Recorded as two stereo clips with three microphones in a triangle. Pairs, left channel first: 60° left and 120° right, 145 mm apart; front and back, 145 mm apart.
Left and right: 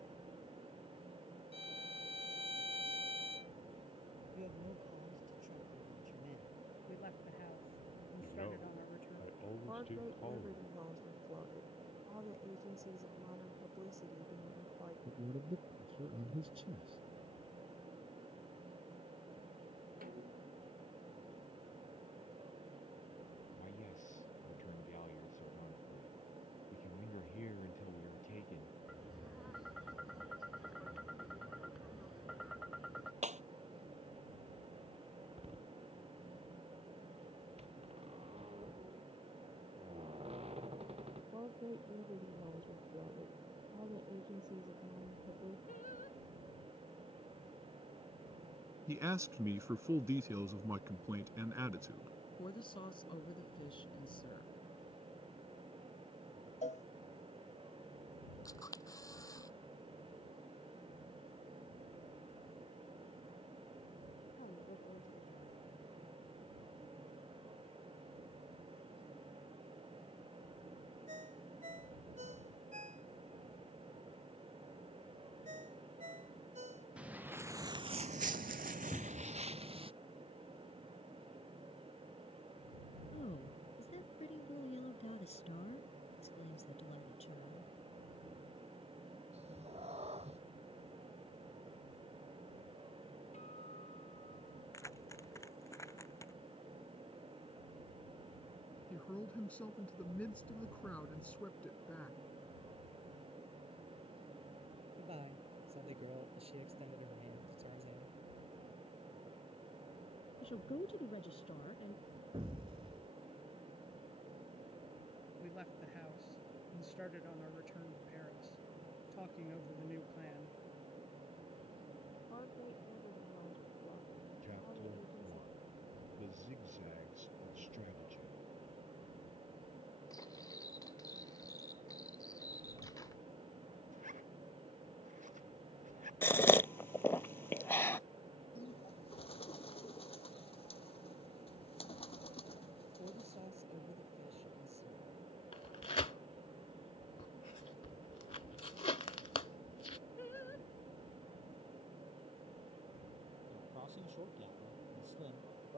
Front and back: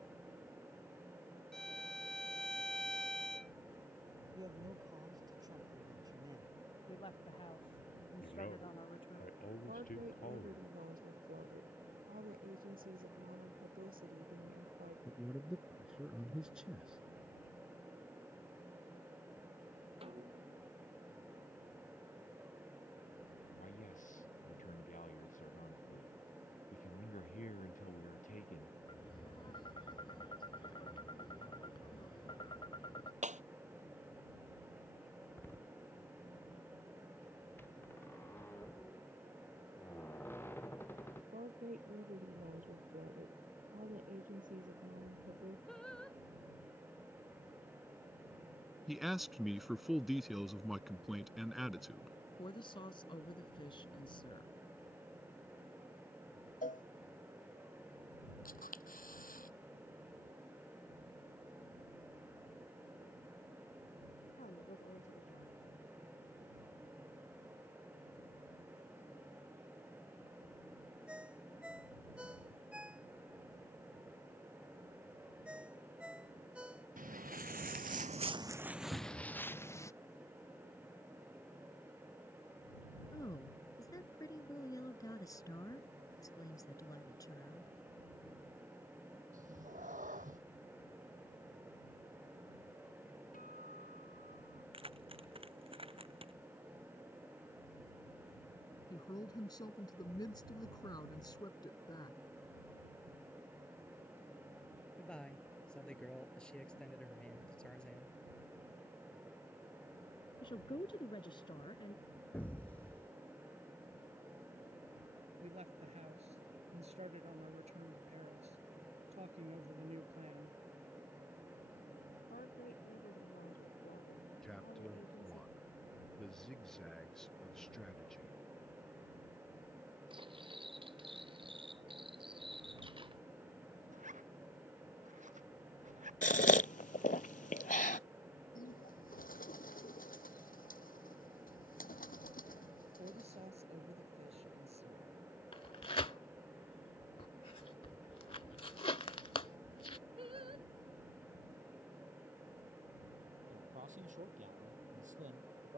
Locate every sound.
1.5 s a violin: 85° right
4.3 s a man speaking: 120° right
6.9 s a man speaking: 55° left
8.2 s a man speaking: 15° left
9.7 s a woman speaking: 170° left
15.1 s a man speaking: 100° right
20.0 s a snare drum: 130° right
23.6 s a man speaking: 30° left
28.9 s tapping: 35° right
33.2 s breaking glass: 150° right
35.3 s a door slam: 75° right
41.3 s a woman speaking: 175° right
45.7 s singing: 85° left
48.9 s a man speaking: 95° right
52.4 s a woman speaking: 35° left
56.6 s a cowbell: 25° left
58.5 s a camera shutter: 5° right
64.3 s a woman speaking: 35° left
71.1 s a ringtone: 100° right
77.0 s footsteps: 160° left; by 79.9 s 70° right
78.9 s a cupboard door: 135° left
83.1 s a woman speaking: 55° left
89.3 s a cat meowing: 160° right
93.3 s a guitar: 20° left
94.7 s keys jangling: 130° left
98.9 s a woman speaking: 10° right
105.0 s a man speaking: 80° right
110.4 s a woman speaking: 40° left
112.3 s an explosion: 75° right
115.4 s a man speaking: 155° left
122.3 s a woman speaking: 5° left
124.4 s a man speaking: 85° right
130.1 s cutlery clinking: 125° left
133.9 s a zipper: 150° right
136.2 s a gasp: 15° right
138.6 s a bird: 15° left
143.0 s a woman speaking: 150° right
145.5 s tearing paper: 35° left
150.2 s singing: 135° left
153.5 s a man speaking: 155° right